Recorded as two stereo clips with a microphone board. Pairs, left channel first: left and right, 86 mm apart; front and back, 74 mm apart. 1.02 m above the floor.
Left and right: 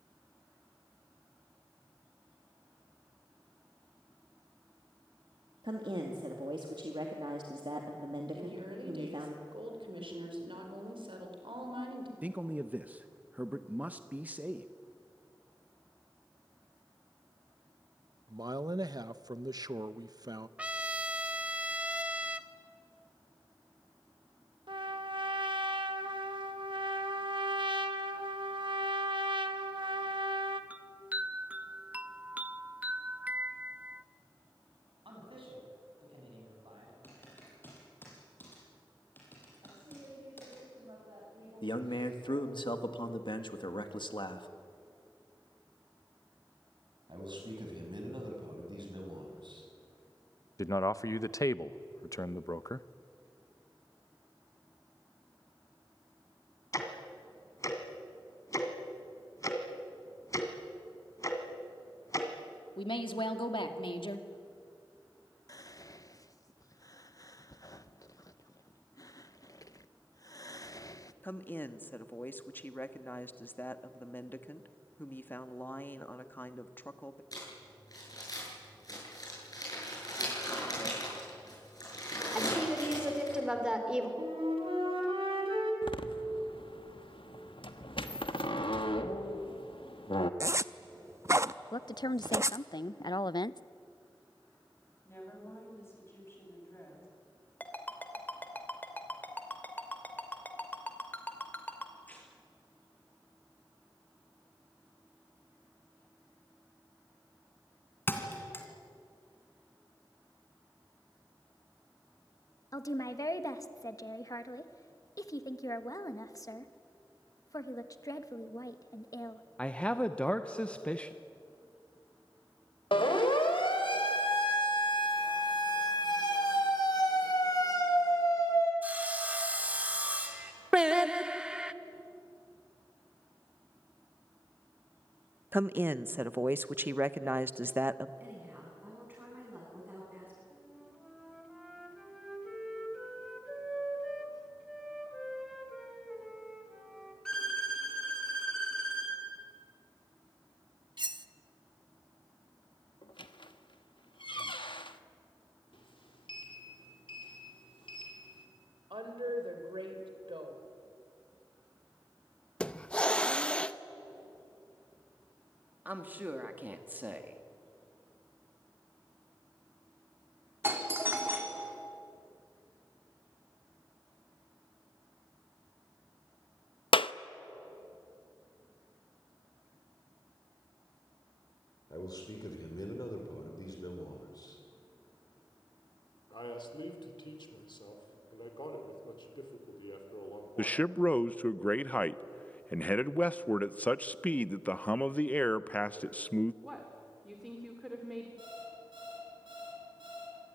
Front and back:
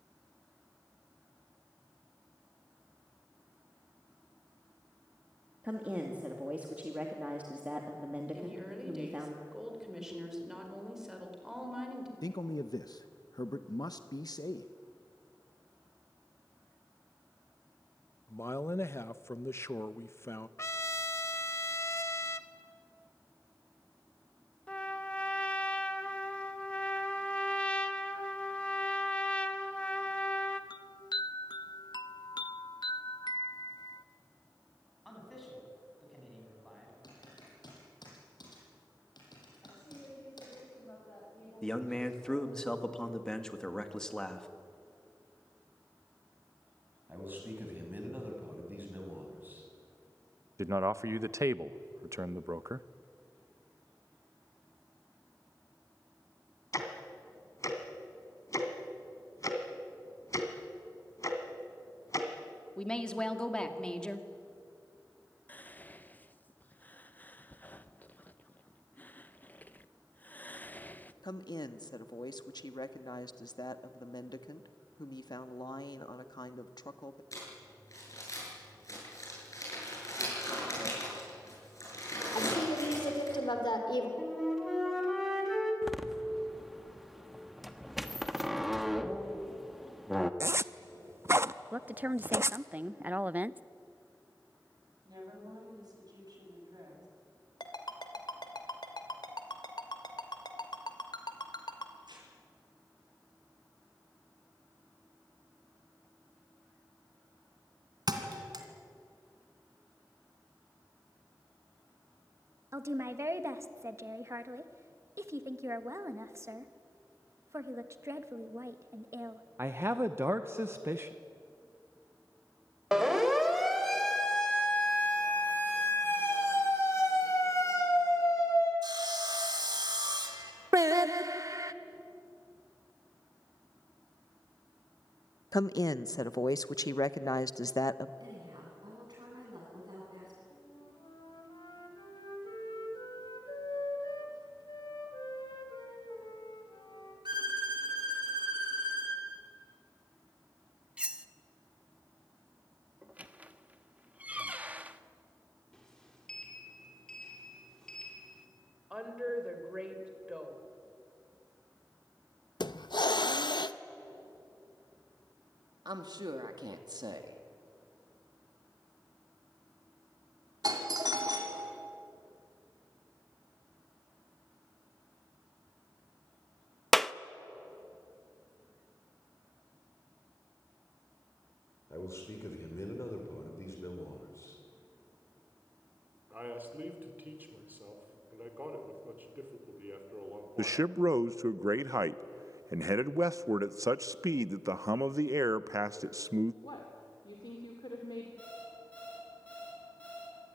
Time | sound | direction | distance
5.6 | a woman speaking | 110° right | 2 m
8.3 | a woman speaking | 95° right | 5 m
12.2 | a man speaking | 20° right | 0.8 m
18.3 | a man speaking | 55° right | 0.7 m
20.6 | a trumpet | 25° right | 1.0 m
24.7 | a trumpet | 75° right | 1.4 m
30.7 | a chime | 20° right | 0.6 m
35.0 | a man speaking | 90° right | 9 m
37.0 | typing on a keyboard | 25° left | 7 m
39.6 | a woman speaking | 60° right | 7 m
41.6 | a man speaking | 80° left | 1.9 m
47.1 | a man speaking | 115° right | 6 m
50.6 | a man speaking | 135° left | 0.7 m
56.7 | ticking | 40° left | 2.5 m
62.8 | a woman speaking | 80° left | 2 m
65.5 | whispering | 60° left | 1.0 m
71.2 | a woman speaking | 25° left | 1.3 m
77.3 | crumpling | 45° left | 8.5 m
82.3 | a woman speaking | 10° right | 3.5 m
84.2 | a flute | 90° right | 5 m
85.8 | a door slam | 90° left | 1.4 m
90.4 | a zipper | 135° right | 0.5 m
91.7 | a woman speaking | 115° left | 0.5 m
95.0 | a woman speaking | 150° left | 8 m
97.6 | a ringtone | 20° left | 2.5 m
102.0 | tearing paper | 160° left | 6 m
108.1 | a thud | 155° left | 3 m
112.7 | a woman speaking | 135° left | 1.5 m
119.6 | a man speaking | 155° left | 0.8 m
122.9 | a siren | 100° left | 3.5 m
128.8 | sawing | 160° right | 2 m
130.7 | singing | 165° right | 0.7 m
135.5 | a woman speaking | 30° right | 0.7 m
138.2 | a woman speaking | 160° right | 9.5 m
140.5 | a flute | 5° right | 3 m
147.2 | a violin | 170° left | 8 m
151.0 | cutlery clinking | 105° right | 0.8 m
153.0 | a squeak | 110° left | 1.0 m
155.7 | a sliding door | 80° left | 3 m
158.9 | a woman speaking | 105° right | 3.5 m
162.6 | a hiss | 10° left | 0.6 m
165.8 | a woman speaking | 160° right | 1.9 m
170.6 | a doorbell | 155° right | 3 m
176.9 | a clap | 85° left | 0.5 m
181.9 | a man speaking | 50° left | 3 m
186.3 | a man speaking | 115° left | 3.5 m
190.6 | a man speaking | 160° left | 0.6 m
196.6 | a woman speaking | 5° right | 2.5 m
198.4 | an alarm clock | 75° right | 6.5 m